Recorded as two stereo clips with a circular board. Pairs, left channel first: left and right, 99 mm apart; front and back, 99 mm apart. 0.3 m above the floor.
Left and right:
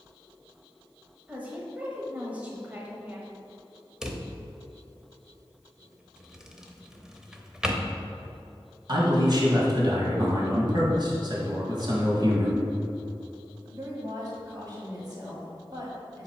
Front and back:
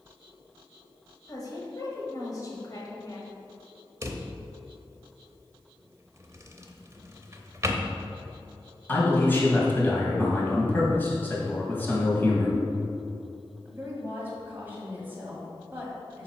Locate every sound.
1.3 s a woman speaking: 20° right, 1.2 m
4.0 s a drawer: 165° right, 0.5 m
8.9 s a man speaking: 65° right, 1.5 m
13.7 s a woman speaking: 115° right, 1.7 m